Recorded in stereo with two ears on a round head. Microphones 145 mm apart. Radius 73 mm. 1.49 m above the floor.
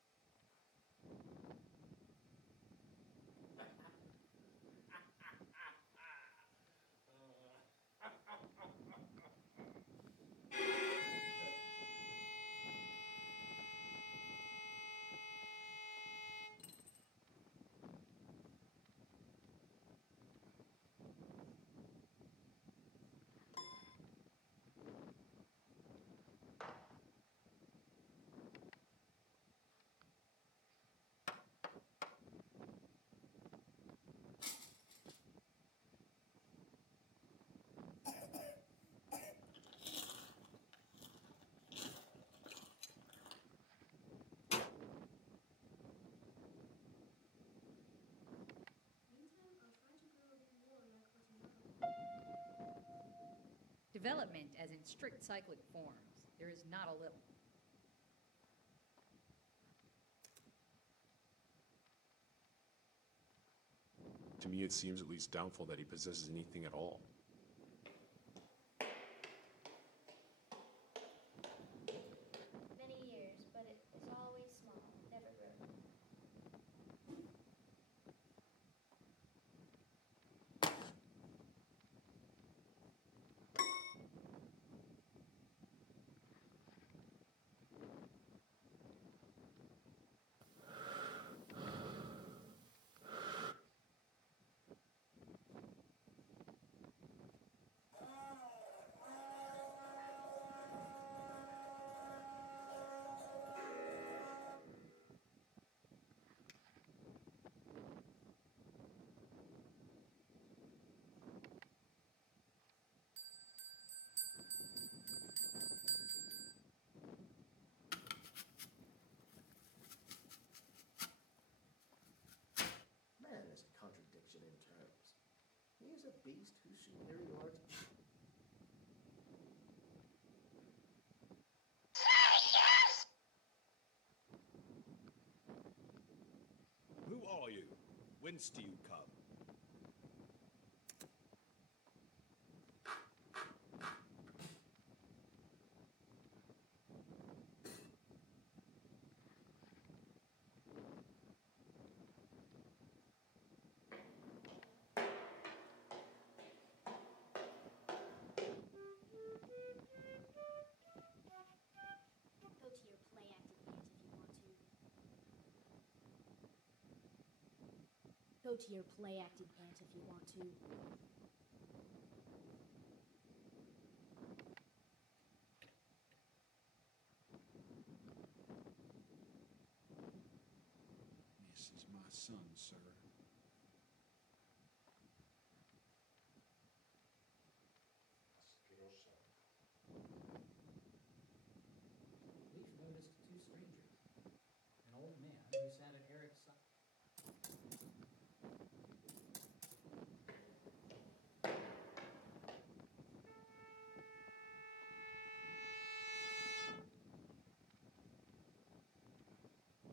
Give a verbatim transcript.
Development as in strict cyclic forms. There is not a little. To me, it seems at least doubtful that he possesses anything at all. Many years, but it is always small, never grows. Man is a contradiction in terms. He is a beast whose superiority... Who are you? Whence do you come? To your play activities if you want to. Go to your play acting plant if you want to. This is my son, sir. We've noticed two strangers. An old man who sat at Eric's side.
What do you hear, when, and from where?
3.6 s laughter: 25° left (ahead or behind), 5.5 m; by 11.5 s 45° right (ahead or behind), 6.5 m
10.5 s a violin: 50° left (ahead or behind), 4.5 m
16.6 s a dropped coin: 55° left (ahead or behind), 2.5 m
23.5 s a piano: 35° left (ahead or behind), 0.7 m
26.6 s a gunshot: 5° left (ahead or behind), 0.8 m
31.3 s knocking: 50° left (ahead or behind), 1.3 m
34.4 s breaking glass: 30° left (ahead or behind), 3.5 m
38.0 s a cough: 45° left (ahead or behind), 2 m
39.4 s chewing: 35° left (ahead or behind), 2.5 m
42.5 s a gunshot: 40° left (ahead or behind), 2.5 m
49.1 s a woman speaking: 65° left (ahead or behind), 7.5 m
51.8 s a piano: 5° left (ahead or behind), 0.6 m
53.9 s a woman speaking: 50° right (ahead or behind), 0.9 m
60.2 s a finger snap: 50° right (ahead or behind), 2 m
64.4 s a man speaking: 20° right (ahead or behind), 0.5 m
67.8 s footsteps: 30° left (ahead or behind), 2.5 m; by 72.5 s 55° right (ahead or behind), 3.5 m
72.8 s a woman speaking: 45° right (ahead or behind), 7 m
77.1 s a whoosh: 35° right (ahead or behind), 3 m
80.6 s a crack: 30° left (ahead or behind), 0.9 m
83.5 s a piano: 50° left (ahead or behind), 0.9 m
90.4 s breathing: 25° right (ahead or behind), 0.8 m
93.6 s a whoosh: 35° right (ahead or behind), 3 m
97.9 s a blender: 35° left (ahead or behind), 8 m
103.5 s an alarm: 35° left (ahead or behind), 4.5 m
106.5 s a finger snap: 65° left (ahead or behind), 1.5 m
113.2 s a bell: 40° right (ahead or behind), 2.5 m
117.9 s chopping: 65° left (ahead or behind), 0.8 m
123.2 s a man speaking: 20° left (ahead or behind), 2.5 m
127.7 s tearing paper: 35° left (ahead or behind), 8 m
131.9 s a scream: 70° left (ahead or behind), 0.8 m
137.1 s a man speaking: 45° left (ahead or behind), 0.7 m
140.9 s a finger snap: 70° right (ahead or behind), 1.0 m
142.8 s a clap: centre (ahead or behind), 4 m
144.4 s a snare drum: 60° left (ahead or behind), 8 m
147.7 s cutlery clinking: 65° left (ahead or behind), 2.5 m
153.9 s footsteps: 20° left (ahead or behind), 8.5 m; by 158.6 s 5° left (ahead or behind), 5 m
158.7 s a flute: 40° right (ahead or behind), 1.4 m
162.6 s a woman speaking: 5° left (ahead or behind), 3.5 m
168.4 s a woman speaking: 25° right (ahead or behind), 0.8 m
175.2 s a drawer: 45° right (ahead or behind), 7.5 m
181.4 s a man speaking: 55° right (ahead or behind), 1.1 m
188.3 s a man speaking: 60° left (ahead or behind), 4.5 m
192.5 s a man speaking: 25° left (ahead or behind), 4.5 m
195.5 s a cowbell: 45° right (ahead or behind), 0.7 m
197.2 s typing on a keyboard: 20° right (ahead or behind), 5 m
200.3 s footsteps: 60° left (ahead or behind), 4 m; by 202.6 s 10° left (ahead or behind), 4 m
203.3 s a trumpet: 5° right (ahead or behind), 9.5 m